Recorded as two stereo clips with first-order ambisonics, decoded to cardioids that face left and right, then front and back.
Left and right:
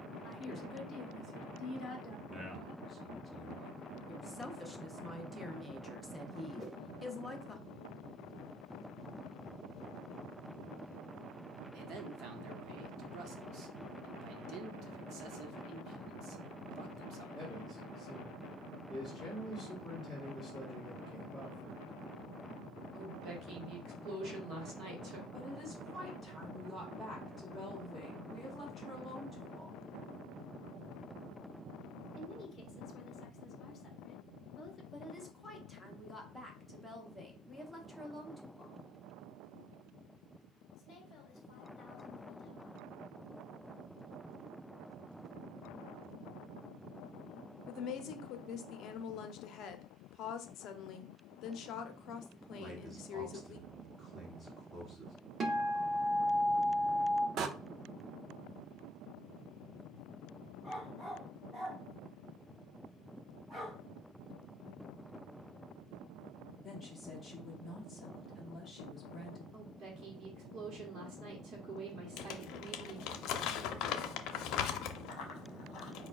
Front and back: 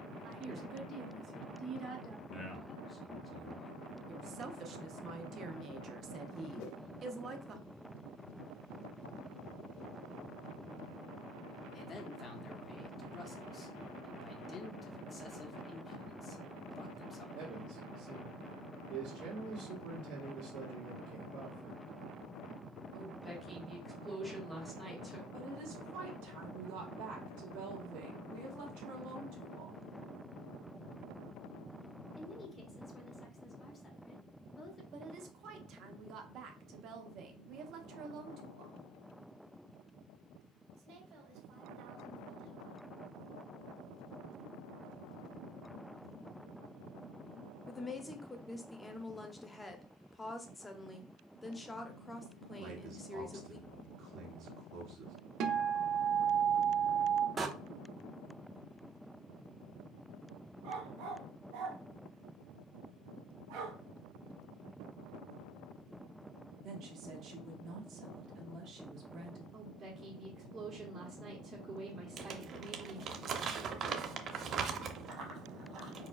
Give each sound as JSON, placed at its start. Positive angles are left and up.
{"t": 0.2, "sound": "a woman speaking", "azimuth_deg": 145, "distance_m": 1.1}
{"t": 2.3, "sound": "a man speaking", "azimuth_deg": -45, "distance_m": 0.8}
{"t": 4.1, "sound": "a woman speaking", "azimuth_deg": 175, "distance_m": 0.6}
{"t": 6.6, "sound": "a whoosh", "azimuth_deg": -5, "distance_m": 1.3}
{"t": 11.7, "sound": "a man speaking", "azimuth_deg": -65, "distance_m": 1.0}
{"t": 17.4, "sound": "a man speaking", "azimuth_deg": 180, "distance_m": 1.8}
{"t": 22.9, "sound": "a woman speaking", "azimuth_deg": -100, "distance_m": 1.4}
{"t": 25.3, "sound": "a woman speaking", "azimuth_deg": 175, "distance_m": 2.0}
{"t": 32.2, "sound": "a woman speaking", "azimuth_deg": 50, "distance_m": 0.9}
{"t": 34.9, "sound": "a woman speaking", "azimuth_deg": 175, "distance_m": 0.9}
{"t": 40.8, "sound": "a woman speaking", "azimuth_deg": 155, "distance_m": 1.9}
{"t": 47.7, "sound": "a woman speaking", "azimuth_deg": 75, "distance_m": 0.7}
{"t": 52.6, "sound": "a man speaking", "azimuth_deg": -170, "distance_m": 1.5}
{"t": 55.4, "sound": "a guitar", "azimuth_deg": -150, "distance_m": 0.7}
{"t": 57.4, "sound": "a door slam", "azimuth_deg": -120, "distance_m": 0.5}
{"t": 60.6, "sound": "a dog barking", "azimuth_deg": -175, "distance_m": 1.4}
{"t": 66.6, "sound": "a woman speaking", "azimuth_deg": 175, "distance_m": 1.4}
{"t": 69.5, "sound": "a woman speaking", "azimuth_deg": -130, "distance_m": 1.2}
{"t": 72.2, "sound": "crumpling", "azimuth_deg": 125, "distance_m": 0.6}
{"t": 75.1, "sound": "running footsteps", "azimuth_deg": 130, "distance_m": 1.3}